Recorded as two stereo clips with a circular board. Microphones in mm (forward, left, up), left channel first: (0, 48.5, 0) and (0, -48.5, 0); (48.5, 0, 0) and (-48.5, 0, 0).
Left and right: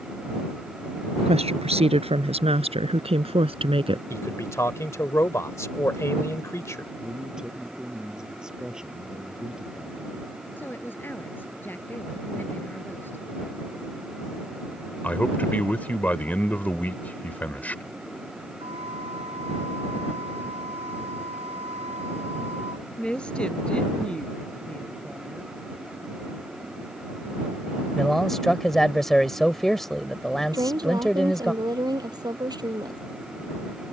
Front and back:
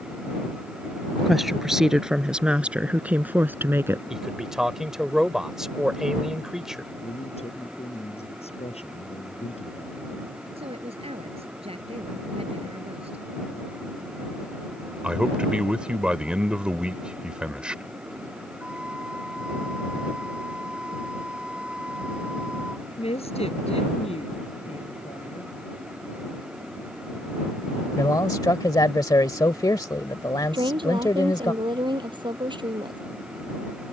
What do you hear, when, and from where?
1.2 s a woman speaking: 90° right; by 4.1 s 115° right
4.1 s a man speaking: 100° left
7.0 s a man speaking: 5° right
10.6 s a woman speaking: 160° left
15.0 s a man speaking: 120° left
18.6 s a flute: 100° right
23.0 s a woman speaking: 10° left
27.9 s a man speaking: 5° left
30.5 s a woman speaking: 140° right